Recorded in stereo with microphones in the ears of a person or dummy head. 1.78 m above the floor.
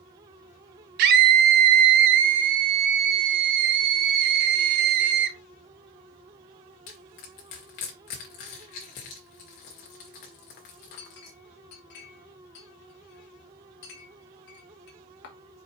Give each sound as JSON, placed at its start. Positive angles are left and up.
{"t": 1.0, "sound": "a scream", "side_deg": -50, "distance_m": 0.8}
{"t": 6.9, "sound": "crushing", "side_deg": 40, "distance_m": 1.8}
{"t": 11.0, "sound": "a clink", "side_deg": 50, "distance_m": 1.4}